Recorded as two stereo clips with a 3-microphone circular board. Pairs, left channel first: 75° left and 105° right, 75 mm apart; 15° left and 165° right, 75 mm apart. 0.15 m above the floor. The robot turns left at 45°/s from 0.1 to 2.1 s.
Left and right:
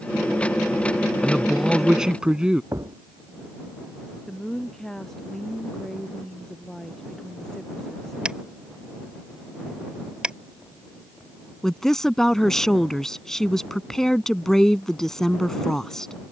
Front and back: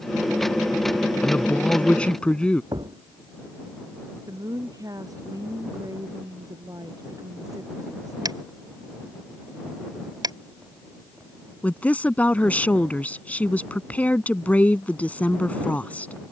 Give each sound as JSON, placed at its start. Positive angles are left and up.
{"t": 1.2, "sound": "a man speaking", "azimuth_deg": 0}
{"t": 2.7, "sound": "a thud", "azimuth_deg": -150}
{"t": 4.3, "sound": "a woman speaking", "azimuth_deg": 160}
{"t": 8.2, "sound": "tapping", "azimuth_deg": 180}
{"t": 11.6, "sound": "a woman speaking", "azimuth_deg": 5}